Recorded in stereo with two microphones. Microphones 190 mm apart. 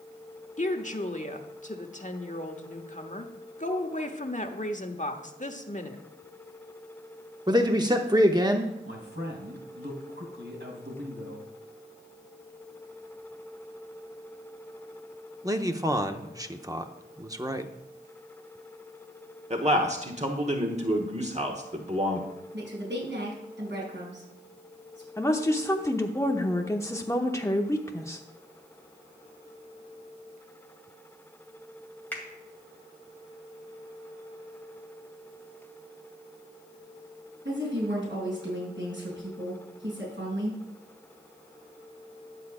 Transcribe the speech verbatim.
Here, Julia, to the ten-year-old newcomer, go away from that raisin box this minute. Were they to be set free again? My friend looked quickly out of the window. Lady Fawn, she thought, was right. At last, he tumbled him into a goose house that belonged mixed with a beaten egg and breadcrumbs. I must do something to warn her against this momentary weakness. As if you weren't always doing things for people, he said fondly.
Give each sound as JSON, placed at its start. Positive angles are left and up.
{"t": 0.6, "sound": "a woman speaking", "side_deg": 40, "distance_m": 1.1}
{"t": 7.5, "sound": "a man speaking", "side_deg": -20, "distance_m": 0.7}
{"t": 8.8, "sound": "a man speaking", "side_deg": -70, "distance_m": 3.0}
{"t": 15.4, "sound": "a man speaking", "side_deg": -20, "distance_m": 0.7}
{"t": 19.5, "sound": "a man speaking", "side_deg": -35, "distance_m": 1.1}
{"t": 22.5, "sound": "a woman speaking", "side_deg": -75, "distance_m": 5.5}
{"t": 25.2, "sound": "a woman speaking", "side_deg": 15, "distance_m": 0.8}
{"t": 32.1, "sound": "a finger snap", "side_deg": 10, "distance_m": 2.5}
{"t": 37.5, "sound": "a woman speaking", "side_deg": -75, "distance_m": 5.0}